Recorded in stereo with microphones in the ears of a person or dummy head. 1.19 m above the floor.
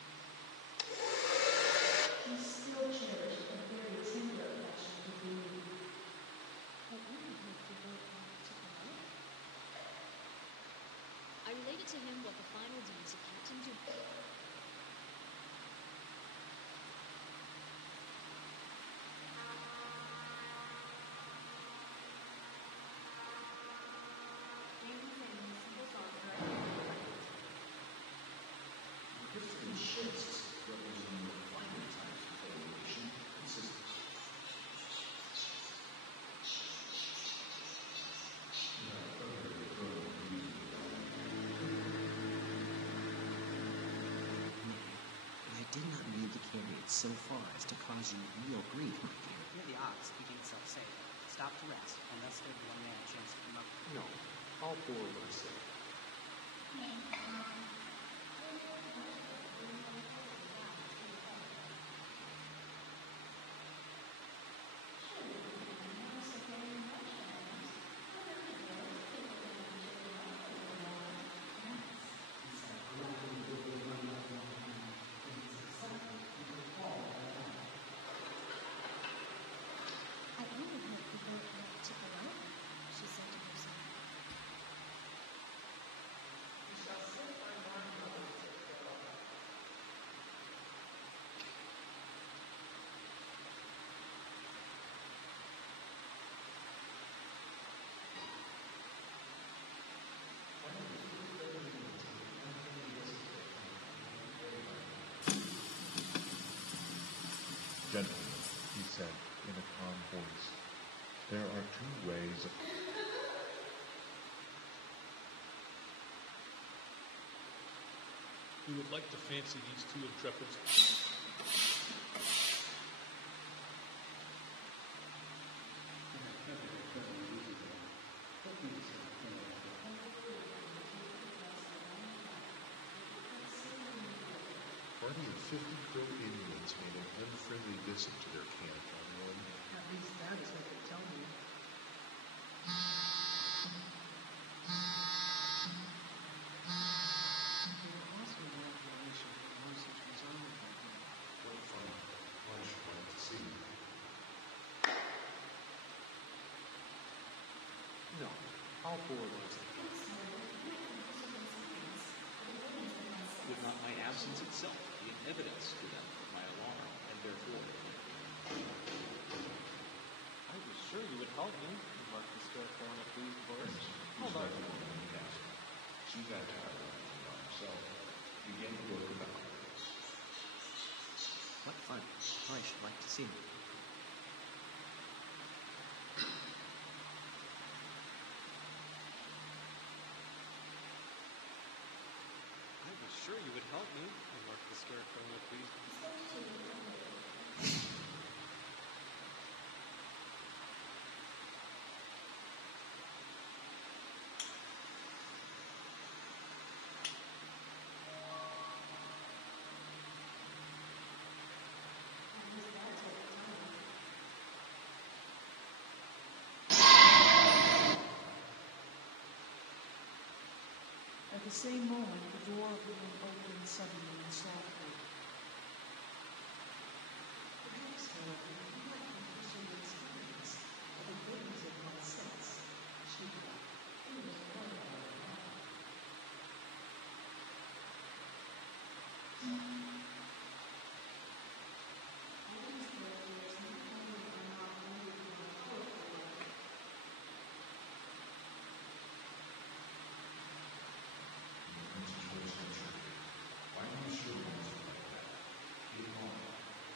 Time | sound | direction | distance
0.8 | a hair dryer | 55° left (ahead or behind) | 1.2 m
2.2 | a woman speaking | 50° right (ahead or behind) | 6 m
6.9 | a woman speaking | 35° right (ahead or behind) | 1.2 m
9.8 | a pop | 5° left (ahead or behind) | 7 m
11.4 | a woman speaking | 45° left (ahead or behind) | 0.6 m
13.9 | a cowbell | 10° left (ahead or behind) | 6 m
19.4 | a trumpet | 60° right (ahead or behind) | 1.5 m
24.8 | a woman speaking | 45° left (ahead or behind) | 2 m
26.3 | an alarm | 30° right (ahead or behind) | 7.5 m
29.1 | a man speaking | 55° right (ahead or behind) | 2.5 m
33.9 | a squeak | 35° right (ahead or behind) | 7.5 m
38.8 | a man speaking | 5° left (ahead or behind) | 6 m
40.7 | a microwave | 55° left (ahead or behind) | 0.7 m
44.6 | a woman speaking | 75° right (ahead or behind) | 0.6 m
49.5 | a man speaking | 65° left (ahead or behind) | 0.7 m
53.9 | a man speaking | 5° left (ahead or behind) | 1.0 m
56.5 | a child speaking | centre (ahead or behind) | 2 m
58.4 | a woman speaking | 90° right | 4.5 m
65.0 | a woman speaking | 15° right (ahead or behind) | 6.5 m
71.6 | a man speaking | 25° right (ahead or behind) | 7 m
77.9 | dishes clattering | 25° left (ahead or behind) | 3 m
80.4 | a woman speaking | 80° right | 1.1 m
84.3 | a door slam | 75° left (ahead or behind) | 1.2 m
86.7 | a woman speaking | 40° left (ahead or behind) | 4 m
91.4 | a finger snap | 85° right | 4 m
98.2 | a piano | 10° right (ahead or behind) | 7 m
100.6 | a man speaking | 20° right (ahead or behind) | 5 m
105.2 | a running tap | 35° left (ahead or behind) | 0.6 m
107.9 | a man speaking | 5° right (ahead or behind) | 0.6 m
112.6 | a giggle | 65° right (ahead or behind) | 6 m
118.7 | a man speaking | 5° left (ahead or behind) | 0.7 m
120.7 | a splash | 35° right (ahead or behind) | 1.1 m
126.1 | a man speaking | 65° right (ahead or behind) | 1.4 m
129.8 | a woman speaking | 10° right (ahead or behind) | 6.5 m
135.0 | a man speaking | 70° left (ahead or behind) | 1.0 m
139.7 | a woman speaking | 75° right (ahead or behind) | 1.1 m
142.6 | a phone buzzing | 70° right (ahead or behind) | 1.3 m
147.8 | a woman speaking | 80° right | 0.8 m
151.4 | a man speaking | 50° left (ahead or behind) | 3 m
154.8 | a clap | 50° left (ahead or behind) | 2.5 m
158.1 | a man speaking | 10° right (ahead or behind) | 1.1 m
159.7 | a woman speaking | 65° right (ahead or behind) | 3.5 m
163.5 | a man speaking | 50° left (ahead or behind) | 1.1 m
168.1 | a rattle | 5° right (ahead or behind) | 4.5 m
170.5 | a man speaking | 20° left (ahead or behind) | 0.7 m
173.6 | a man speaking | 15° right (ahead or behind) | 2.5 m
179.8 | a squeak | 55° left (ahead or behind) | 6.5 m
181.7 | a man speaking | 80° right | 0.6 m
186.2 | a cough | 55° right (ahead or behind) | 3.5 m
192.8 | a man speaking | 60° left (ahead or behind) | 0.6 m
195.8 | a woman speaking | 45° right (ahead or behind) | 5.5 m
197.5 | a whoosh | 50° right (ahead or behind) | 1.1 m
204.4 | a buzzer | 55° left (ahead or behind) | 0.6 m
208.1 | a chime | 20° left (ahead or behind) | 1.3 m
212.3 | a woman speaking | 65° left (ahead or behind) | 7 m
216.7 | a shout | 60° right (ahead or behind) | 0.9 m
221.3 | a woman speaking | 40° left (ahead or behind) | 1.1 m
227.6 | a woman speaking | 65° right (ahead or behind) | 1.8 m
234.0 | a man speaking | 15° right (ahead or behind) | 3.5 m
239.4 | dishes clattering | 40° left (ahead or behind) | 7.5 m
242.5 | a woman speaking | 60° right (ahead or behind) | 3.5 m
246.4 | a clap | 50° right (ahead or behind) | 1.5 m
251.6 | a man speaking | 50° left (ahead or behind) | 6 m